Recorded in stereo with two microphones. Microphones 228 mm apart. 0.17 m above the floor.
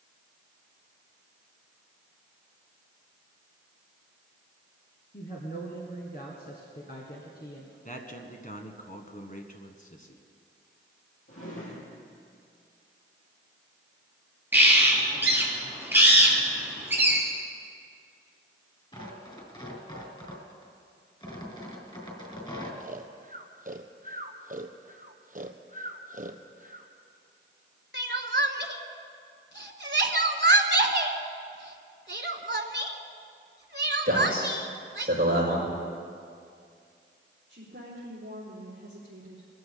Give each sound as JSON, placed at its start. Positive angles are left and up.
{"t": 5.1, "sound": "a woman speaking", "side_deg": 45, "distance_m": 1.9}
{"t": 7.8, "sound": "a man speaking", "side_deg": 40, "distance_m": 1.4}
{"t": 11.3, "sound": "a drawer", "side_deg": 80, "distance_m": 4.0}
{"t": 14.5, "sound": "a bird", "side_deg": -10, "distance_m": 2.5}
{"t": 18.9, "sound": "tearing paper", "side_deg": 20, "distance_m": 2.5}
{"t": 22.8, "sound": "snoring", "side_deg": -40, "distance_m": 1.0}
{"t": 27.9, "sound": "crying", "side_deg": -55, "distance_m": 1.0}
{"t": 34.0, "sound": "a man speaking", "side_deg": -40, "distance_m": 6.0}
{"t": 37.5, "sound": "a woman speaking", "side_deg": -55, "distance_m": 4.0}